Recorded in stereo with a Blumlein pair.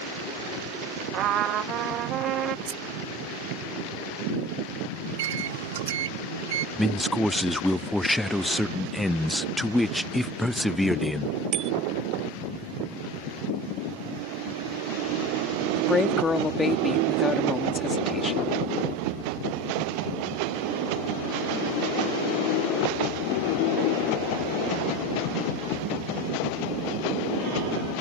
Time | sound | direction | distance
1.1 | a trumpet | 30° right | ?
2.7 | scissors | 25° right | ?
5.1 | a microwave | 60° right | ?
6.8 | a man speaking | 5° left | ?
11.5 | a bicycle bell | 30° right | ?
15.8 | a woman speaking | 20° left | ?